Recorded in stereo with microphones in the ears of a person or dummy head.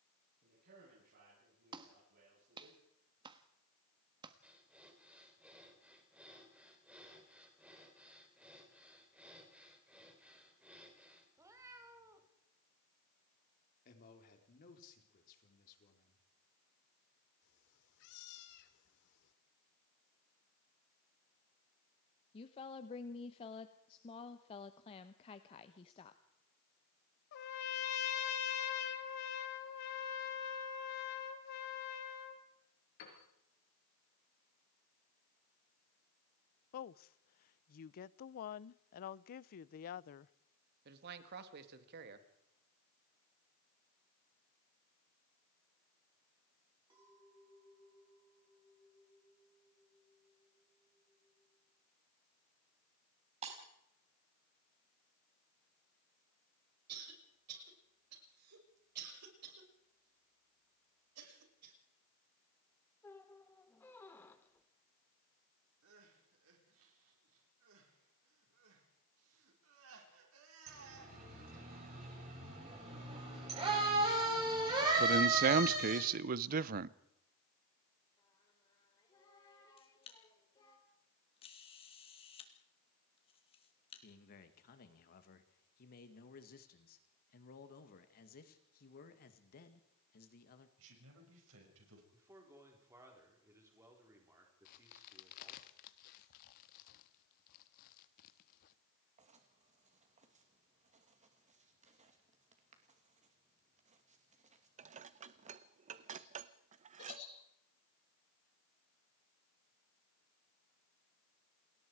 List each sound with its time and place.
0.4 s a man speaking: 60° right (ahead or behind), 10 m
1.7 s a clap: 25° right (ahead or behind), 1.4 m
4.4 s breathing: 5° right (ahead or behind), 4 m
11.4 s a cat meowing: 20° right (ahead or behind), 2.5 m
13.8 s a man speaking: 50° left (ahead or behind), 3.5 m
17.4 s a cat meowing: 60° left (ahead or behind), 2 m
22.3 s a woman speaking: 30° left (ahead or behind), 1.0 m
27.3 s a trumpet: 60° left (ahead or behind), 2.5 m
33.0 s a piano: 65° left (ahead or behind), 5 m
36.7 s a woman speaking: 50° left (ahead or behind), 0.6 m
40.9 s a man speaking: 55° right (ahead or behind), 2.0 m
46.9 s a clink: 20° right (ahead or behind), 8 m
53.4 s breaking glass: 35° right (ahead or behind), 4.5 m
56.9 s a cough: 90° right, 7 m
63.0 s a squeak: 10° left (ahead or behind), 1.7 m
65.8 s crying: 75° right (ahead or behind), 5 m
70.7 s a siren: 45° right (ahead or behind), 8.5 m; by 76.0 s 15° right (ahead or behind), 8 m
75.0 s a man speaking: 50° right (ahead or behind), 0.8 m
78.2 s singing: 20° left (ahead or behind), 4.5 m
79.8 s a camera shutter: 30° left (ahead or behind), 2.5 m
84.0 s a man speaking: 50° left (ahead or behind), 2 m
90.8 s a man speaking: 75° right (ahead or behind), 6 m
92.1 s a man speaking: 15° right (ahead or behind), 4.5 m
94.7 s a crack: 45° left (ahead or behind), 1.1 m
99.2 s writing: 35° right (ahead or behind), 2.5 m
104.8 s dishes clattering: 35° right (ahead or behind), 0.8 m
107.0 s a giggle: 60° left (ahead or behind), 5.5 m